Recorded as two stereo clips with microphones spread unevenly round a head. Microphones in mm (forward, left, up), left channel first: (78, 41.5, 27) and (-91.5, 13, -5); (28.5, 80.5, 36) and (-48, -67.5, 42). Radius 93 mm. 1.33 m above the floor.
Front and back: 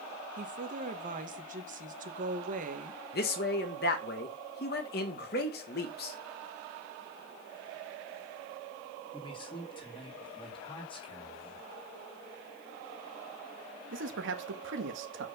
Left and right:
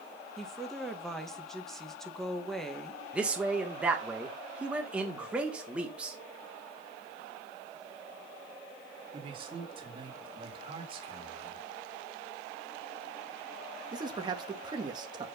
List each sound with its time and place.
0.4 s a woman speaking: 150° left, 1.7 m
3.1 s a man speaking: 35° right, 1.6 m
9.1 s a man speaking: 55° right, 2.0 m
13.9 s a man speaking: 175° left, 1.6 m